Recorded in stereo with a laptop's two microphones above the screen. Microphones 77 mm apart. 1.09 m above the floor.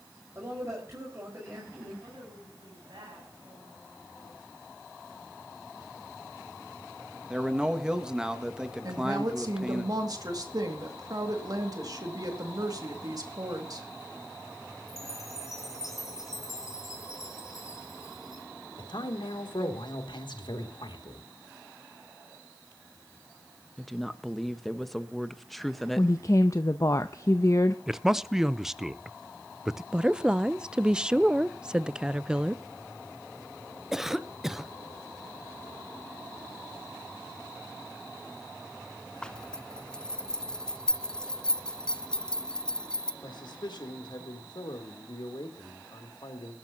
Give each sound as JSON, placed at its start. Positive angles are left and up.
{"t": 0.3, "sound": "a man speaking", "side_deg": -40, "distance_m": 4.5}
{"t": 2.0, "sound": "a woman speaking", "side_deg": -65, "distance_m": 8.0}
{"t": 7.3, "sound": "a man speaking", "side_deg": -10, "distance_m": 1.6}
{"t": 8.8, "sound": "a woman speaking", "side_deg": -50, "distance_m": 2.0}
{"t": 14.9, "sound": "a chime", "side_deg": 45, "distance_m": 1.8}
{"t": 18.8, "sound": "a man speaking", "side_deg": 85, "distance_m": 2.5}
{"t": 23.8, "sound": "a woman speaking", "side_deg": 0, "distance_m": 1.1}
{"t": 26.0, "sound": "a woman speaking", "side_deg": 45, "distance_m": 0.6}
{"t": 27.9, "sound": "a man speaking", "side_deg": -5, "distance_m": 0.5}
{"t": 29.9, "sound": "a woman speaking", "side_deg": -10, "distance_m": 0.6}
{"t": 33.9, "sound": "a cough", "side_deg": -5, "distance_m": 0.6}
{"t": 39.2, "sound": "a zipper", "side_deg": 10, "distance_m": 0.7}
{"t": 43.2, "sound": "a man speaking", "side_deg": 75, "distance_m": 3.0}